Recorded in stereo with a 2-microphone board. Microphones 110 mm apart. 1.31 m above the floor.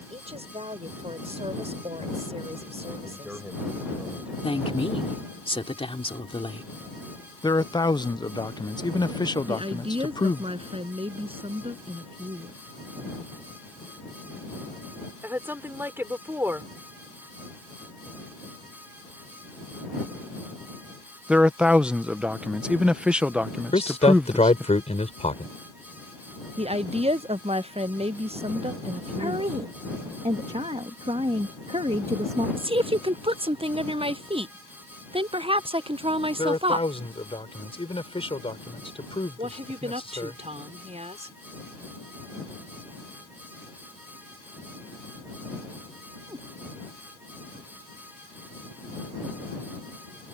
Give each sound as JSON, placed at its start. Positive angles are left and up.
{"t": 0.1, "sound": "a woman speaking", "side_deg": -70}
{"t": 3.0, "sound": "a man speaking", "side_deg": -15}
{"t": 4.4, "sound": "a woman speaking", "side_deg": 60}
{"t": 7.4, "sound": "a man speaking", "side_deg": 40}
{"t": 9.5, "sound": "a woman speaking", "side_deg": -60}
{"t": 15.2, "sound": "a woman speaking", "side_deg": -20}
{"t": 21.3, "sound": "a man speaking", "side_deg": -10}
{"t": 23.7, "sound": "a man speaking", "side_deg": 85}
{"t": 26.6, "sound": "a woman speaking", "side_deg": -70}
{"t": 29.2, "sound": "a woman speaking", "side_deg": -70}
{"t": 32.6, "sound": "a woman speaking", "side_deg": -55}
{"t": 36.4, "sound": "a man speaking", "side_deg": 60}
{"t": 39.4, "sound": "a woman speaking", "side_deg": -80}
{"t": 46.3, "sound": "a cat meowing", "side_deg": -40}